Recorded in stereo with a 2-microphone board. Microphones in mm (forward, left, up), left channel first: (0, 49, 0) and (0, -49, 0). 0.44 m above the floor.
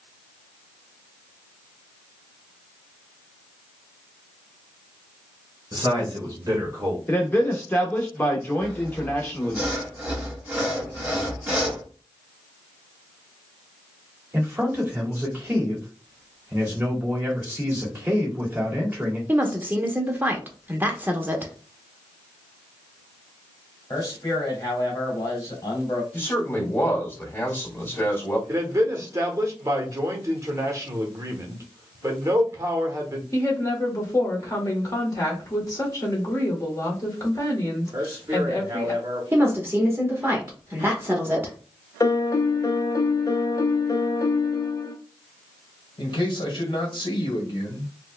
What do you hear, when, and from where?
5.7 s a man speaking: 50° right (ahead or behind), 1.7 m; by 7.0 s 25° right (ahead or behind), 1.4 m
7.1 s a man speaking: 20° left (ahead or behind), 0.8 m
8.6 s sawing: 15° right (ahead or behind), 1.4 m
14.3 s a man speaking: 20° right (ahead or behind), 1.9 m
19.3 s a woman speaking: 20° right (ahead or behind), 0.7 m
23.9 s a man speaking: 35° left (ahead or behind), 2 m
26.1 s a man speaking: 20° left (ahead or behind), 2 m
28.5 s a man speaking: 35° right (ahead or behind), 0.9 m
33.3 s a woman speaking: 35° left (ahead or behind), 1.6 m
37.9 s a man speaking: 35° right (ahead or behind), 0.8 m
39.3 s a woman speaking: 25° right (ahead or behind), 1.0 m
42.0 s a piano: 40° left (ahead or behind), 0.6 m
46.0 s a man speaking: 55° left (ahead or behind), 1.6 m